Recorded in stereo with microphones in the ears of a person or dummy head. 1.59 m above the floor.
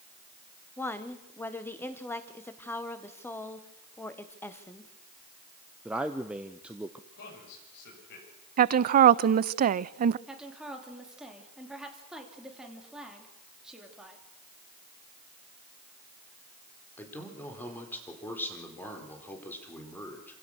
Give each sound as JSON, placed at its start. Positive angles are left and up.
{"t": 0.8, "sound": "a woman speaking", "side_deg": 10, "distance_m": 1.4}
{"t": 5.8, "sound": "a man speaking", "side_deg": -10, "distance_m": 0.6}
{"t": 7.2, "sound": "a man speaking", "side_deg": 60, "distance_m": 8.5}
{"t": 8.6, "sound": "a woman speaking", "side_deg": -45, "distance_m": 0.5}
{"t": 10.3, "sound": "a woman speaking", "side_deg": 0, "distance_m": 3.0}
{"t": 17.0, "sound": "a man speaking", "side_deg": 15, "distance_m": 4.0}